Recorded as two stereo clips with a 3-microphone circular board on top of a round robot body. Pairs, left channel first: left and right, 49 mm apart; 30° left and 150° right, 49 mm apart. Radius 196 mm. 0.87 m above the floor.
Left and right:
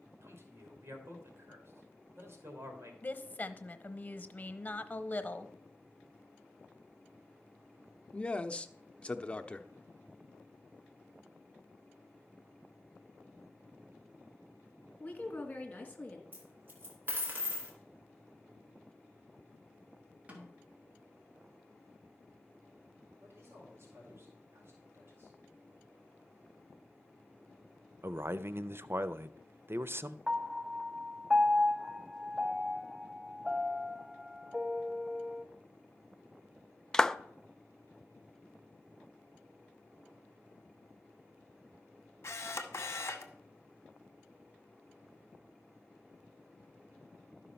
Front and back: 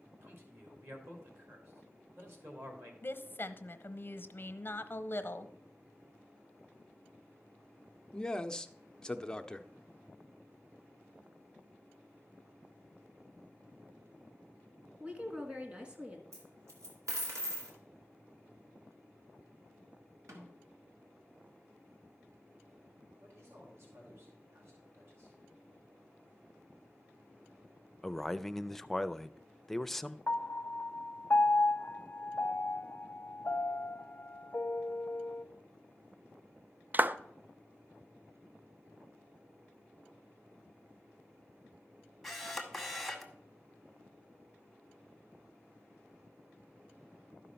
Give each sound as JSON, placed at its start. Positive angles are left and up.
{"t": 0.2, "sound": "a man speaking", "azimuth_deg": -120, "distance_m": 3.0}
{"t": 3.0, "sound": "a woman speaking", "azimuth_deg": 50, "distance_m": 1.1}
{"t": 8.1, "sound": "a man speaking", "azimuth_deg": 85, "distance_m": 0.9}
{"t": 15.0, "sound": "a woman speaking", "azimuth_deg": 145, "distance_m": 2.0}
{"t": 16.3, "sound": "a dropped coin", "azimuth_deg": -140, "distance_m": 2.0}
{"t": 20.3, "sound": "a snare drum", "azimuth_deg": -150, "distance_m": 2.5}
{"t": 23.2, "sound": "a man speaking", "azimuth_deg": -125, "distance_m": 4.0}
{"t": 28.0, "sound": "a man speaking", "azimuth_deg": -55, "distance_m": 0.5}
{"t": 30.3, "sound": "a piano", "azimuth_deg": -5, "distance_m": 0.7}
{"t": 36.9, "sound": "a clap", "azimuth_deg": 165, "distance_m": 0.6}
{"t": 42.2, "sound": "a camera shutter", "azimuth_deg": 120, "distance_m": 1.1}